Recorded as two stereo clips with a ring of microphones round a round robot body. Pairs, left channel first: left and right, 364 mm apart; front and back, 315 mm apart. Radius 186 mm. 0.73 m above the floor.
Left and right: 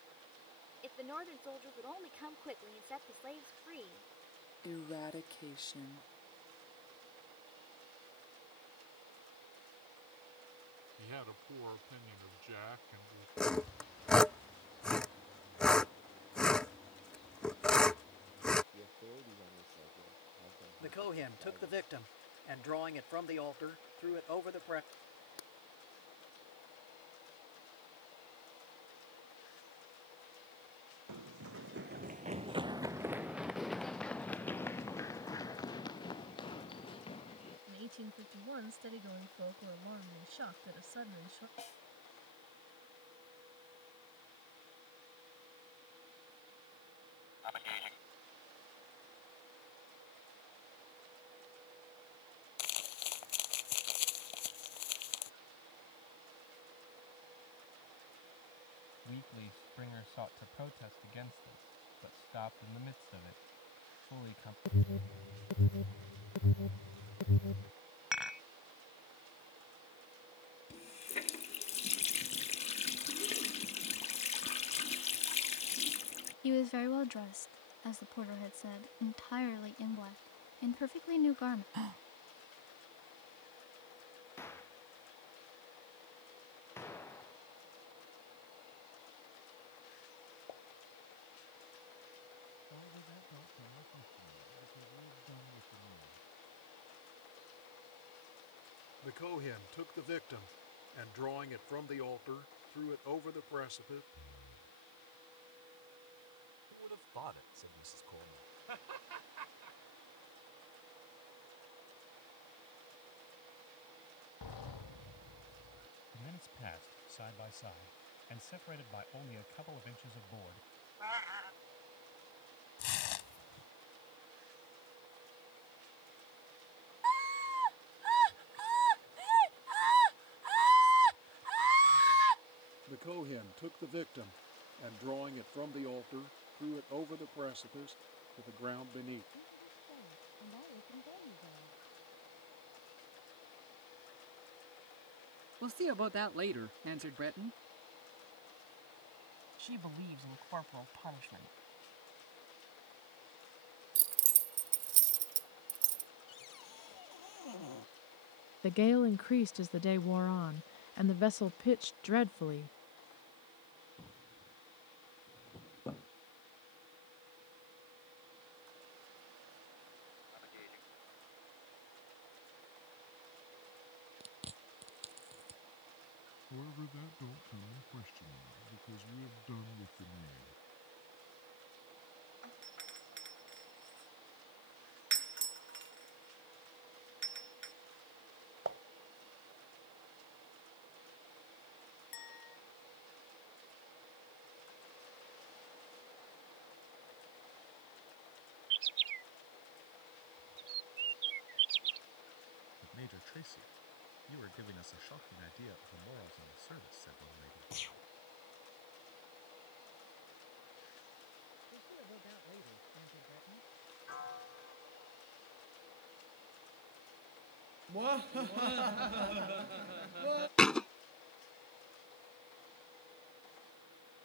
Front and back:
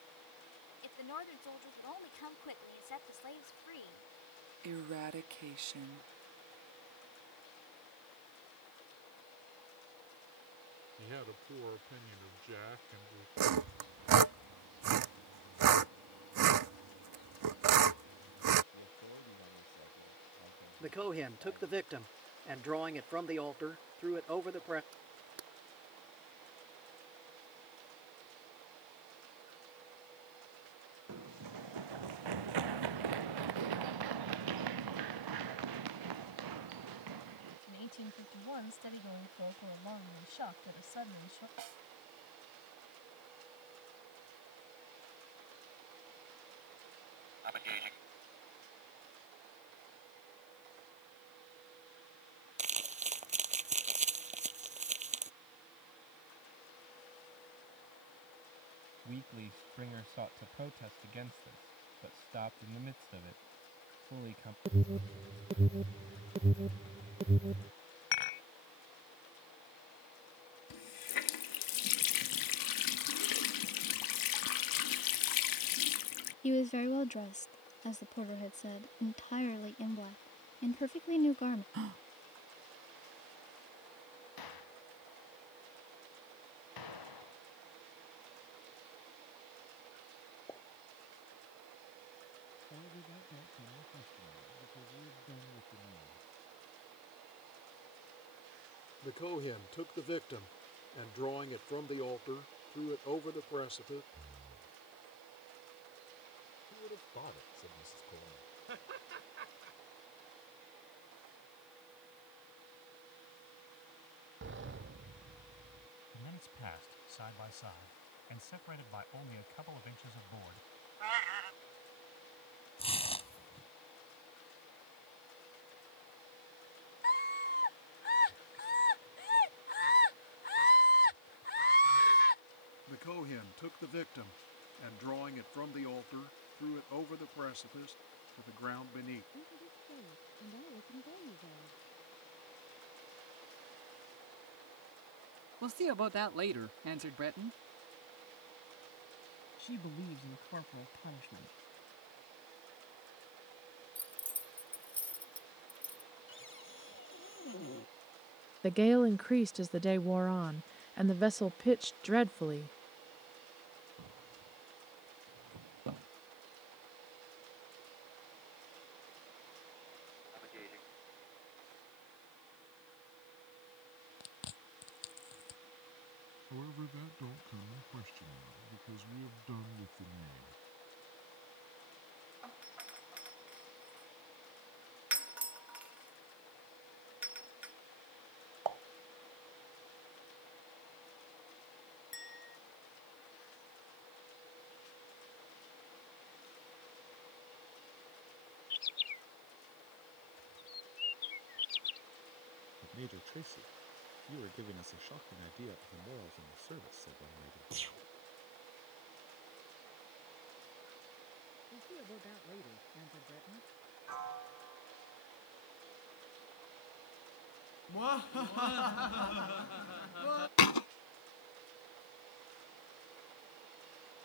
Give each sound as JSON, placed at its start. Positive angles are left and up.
{"t": 0.8, "sound": "a woman speaking", "azimuth_deg": -5}
{"t": 4.6, "sound": "a woman speaking", "azimuth_deg": 165}
{"t": 11.0, "sound": "a man speaking", "azimuth_deg": -125}
{"t": 13.4, "sound": "sawing", "azimuth_deg": 180}
{"t": 18.7, "sound": "a man speaking", "azimuth_deg": -15}
{"t": 20.8, "sound": "a man speaking", "azimuth_deg": 95}
{"t": 24.9, "sound": "a camera shutter", "azimuth_deg": 140}
{"t": 31.1, "sound": "running footsteps", "azimuth_deg": -130}
{"t": 37.7, "sound": "a woman speaking", "azimuth_deg": -35}
{"t": 41.6, "sound": "a snare drum", "azimuth_deg": 160}
{"t": 47.4, "sound": "a man speaking", "azimuth_deg": 120}
{"t": 52.6, "sound": "crumpling", "azimuth_deg": 110}
{"t": 59.0, "sound": "a man speaking", "azimuth_deg": 115}
{"t": 64.7, "sound": "an alarm", "azimuth_deg": 110}
{"t": 68.1, "sound": "dishes clattering", "azimuth_deg": 0}
{"t": 70.7, "sound": "a running tap", "azimuth_deg": 15}
{"t": 76.4, "sound": "a woman speaking", "azimuth_deg": 65}
{"t": 81.7, "sound": "a gasp", "azimuth_deg": -125}
{"t": 84.4, "sound": "a gunshot", "azimuth_deg": 5}
{"t": 90.5, "sound": "a pop", "azimuth_deg": 80}
{"t": 92.7, "sound": "a man speaking", "azimuth_deg": 70}
{"t": 99.0, "sound": "a man speaking", "azimuth_deg": 70}
{"t": 104.1, "sound": "breathing", "azimuth_deg": 110}
{"t": 106.7, "sound": "a man speaking", "azimuth_deg": -70}
{"t": 108.7, "sound": "laughter", "azimuth_deg": -120}
{"t": 114.4, "sound": "a sliding door", "azimuth_deg": 125}
{"t": 116.1, "sound": "a man speaking", "azimuth_deg": 20}
{"t": 121.0, "sound": "a cat meowing", "azimuth_deg": -170}
{"t": 122.8, "sound": "tearing paper", "azimuth_deg": 70}
{"t": 127.0, "sound": "a scream", "azimuth_deg": -65}
{"t": 132.9, "sound": "a man speaking", "azimuth_deg": -15}
{"t": 139.3, "sound": "a woman speaking", "azimuth_deg": 60}
{"t": 145.6, "sound": "a man speaking", "azimuth_deg": -140}
{"t": 149.6, "sound": "a woman speaking", "azimuth_deg": -65}
{"t": 153.9, "sound": "keys jangling", "azimuth_deg": -85}
{"t": 156.3, "sound": "a cupboard door", "azimuth_deg": 50}
{"t": 158.6, "sound": "a woman speaking", "azimuth_deg": 90}
{"t": 164.0, "sound": "a drawer", "azimuth_deg": 175}
{"t": 170.3, "sound": "a man speaking", "azimuth_deg": 95}
{"t": 174.2, "sound": "chewing", "azimuth_deg": -15}
{"t": 176.5, "sound": "a man speaking", "azimuth_deg": 145}
{"t": 182.4, "sound": "a doorbell", "azimuth_deg": -100}
{"t": 188.7, "sound": "a pop", "azimuth_deg": -150}
{"t": 192.1, "sound": "a clink", "azimuth_deg": 55}
{"t": 198.7, "sound": "a bird", "azimuth_deg": -50}
{"t": 202.8, "sound": "a man speaking", "azimuth_deg": 110}
{"t": 207.7, "sound": "a gunshot", "azimuth_deg": 130}
{"t": 211.7, "sound": "a man speaking", "azimuth_deg": 85}
{"t": 214.1, "sound": "a piano", "azimuth_deg": 150}
{"t": 217.9, "sound": "laughter", "azimuth_deg": -30}
{"t": 220.6, "sound": "a thud", "azimuth_deg": 0}